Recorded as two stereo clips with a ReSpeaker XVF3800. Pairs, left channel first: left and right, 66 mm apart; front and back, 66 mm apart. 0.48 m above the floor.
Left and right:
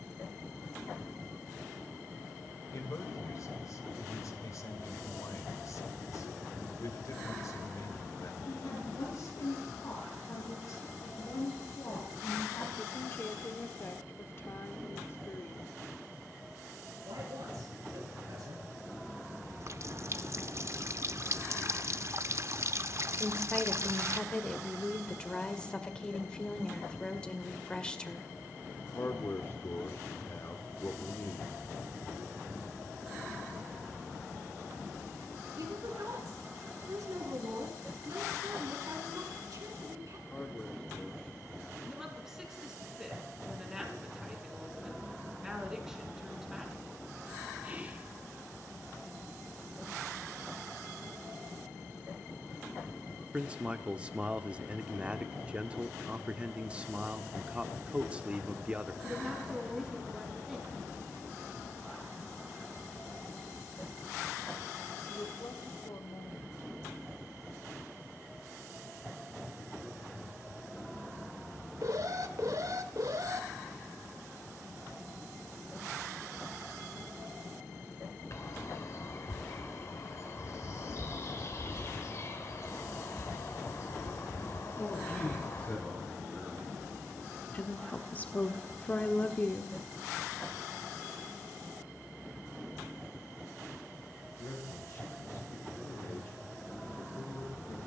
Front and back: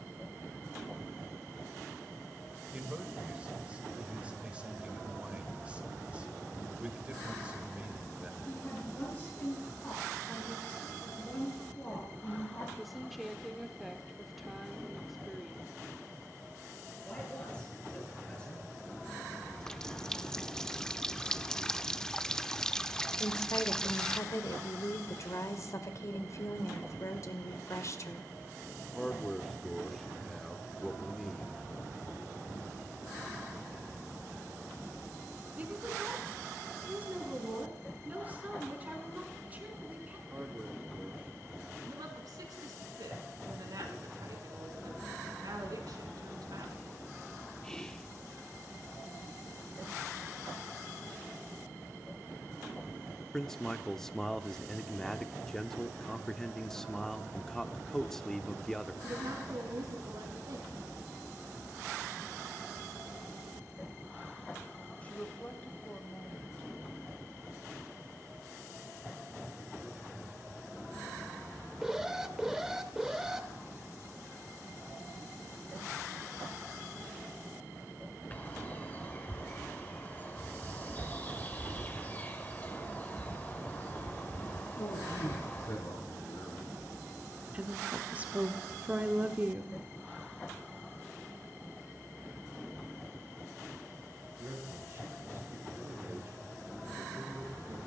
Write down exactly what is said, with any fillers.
In both cases, it is ascending wide cells, with difference remaining left. A disenchanting effect of time and experience. In spite of being tepid, it relieved the dry, suffocating feeling in her throat and refreshed her. Hardware stores have what we need. Give it the best. There's no reward, no fun, which I will not cheerfully pay. Hardware stores have. In the month of sixty-six, when anaesthetising was a malediction to a town. Prince Michael smiled his enigmatic, gentle, comprehending smile and caught the coat sleeve of the other. You're not so unreasonable as you think. She reflected for a moment. Oh, gee, said Bobby wearily. Heaven help us both, for I love you. Whereupon she constituted her rage as a finger pointing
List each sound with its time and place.
2.7 s a man speaking: 110° left, 2 m
8.4 s a woman speaking: 65° left, 7 m
12.8 s a woman speaking: 90° left, 1.4 m
17.1 s a man speaking: 75° right, 7.5 m
19.4 s a running tap: 80° right, 0.6 m
23.2 s a woman speaking: 15° left, 1.8 m
28.9 s a man speaking: 80° left, 1.2 m
35.6 s a woman speaking: 115° right, 4.5 m
40.3 s a man speaking: 150° left, 1.4 m
41.8 s a woman speaking: 170° right, 5 m
47.6 s whispering: 65° right, 0.9 m
53.3 s a man speaking: 70° right, 0.9 m
59.0 s a woman speaking: 175° right, 4 m
65.0 s a woman speaking: 65° left, 1.8 m
71.8 s an alarm: 100° right, 1.2 m
78.3 s a bird: 55° left, 2 m
84.8 s a man speaking: 25° left, 5 m
87.5 s a woman speaking: 135° left, 1.2 m
94.4 s a man speaking: 130° left, 7 m